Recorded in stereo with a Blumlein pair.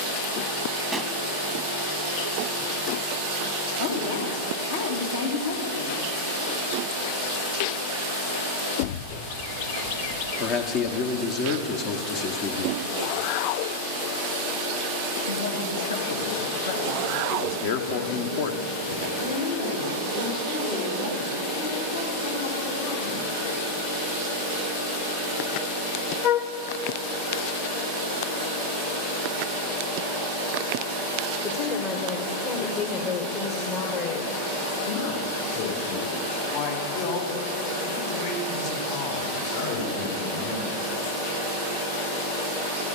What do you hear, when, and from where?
0.9 s a pop: 5° right, 1.0 m
3.8 s a woman speaking: 65° left, 3 m
8.8 s a bird: 50° left, 1.0 m
10.4 s a man speaking: 45° left, 1.1 m
15.3 s a man speaking: 70° left, 2.5 m
17.3 s a man speaking: 50° left, 1.4 m
19.2 s a woman speaking: 60° left, 3 m
26.2 s a flute: 45° left, 0.7 m
31.4 s a woman speaking: 40° left, 1.6 m
34.8 s a man speaking: 45° left, 5 m
36.5 s a man speaking: 45° left, 3.5 m
39.4 s a man speaking: 50° left, 7 m